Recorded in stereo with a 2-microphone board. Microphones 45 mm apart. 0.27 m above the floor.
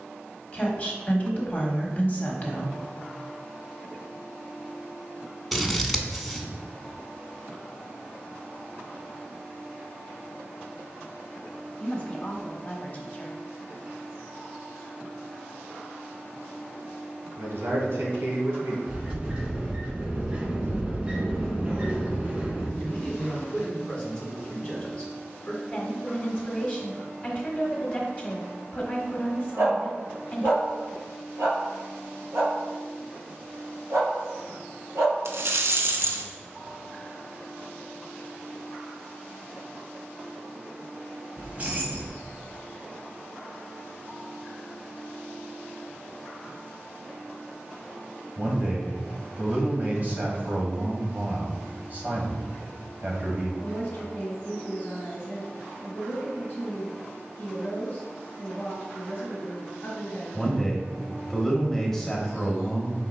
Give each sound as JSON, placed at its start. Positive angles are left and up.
{"t": 0.5, "sound": "a woman speaking", "side_deg": 35, "distance_m": 1.2}
{"t": 5.5, "sound": "scissors", "side_deg": 0, "distance_m": 0.7}
{"t": 11.8, "sound": "a woman speaking", "side_deg": 30, "distance_m": 1.1}
{"t": 17.4, "sound": "a man speaking", "side_deg": -60, "distance_m": 1.9}
{"t": 18.9, "sound": "a sliding door", "side_deg": -25, "distance_m": 1.5}
{"t": 22.8, "sound": "a man speaking", "side_deg": 20, "distance_m": 1.7}
{"t": 25.7, "sound": "a woman speaking", "side_deg": 30, "distance_m": 1.3}
{"t": 29.6, "sound": "a dog barking", "side_deg": -65, "distance_m": 2.0}
{"t": 35.2, "sound": "a rattle", "side_deg": -80, "distance_m": 0.6}
{"t": 41.4, "sound": "keys jangling", "side_deg": -35, "distance_m": 1.1}
{"t": 48.4, "sound": "a man speaking", "side_deg": -40, "distance_m": 1.3}
{"t": 53.6, "sound": "a woman speaking", "side_deg": 40, "distance_m": 1.6}
{"t": 60.3, "sound": "a man speaking", "side_deg": 10, "distance_m": 1.0}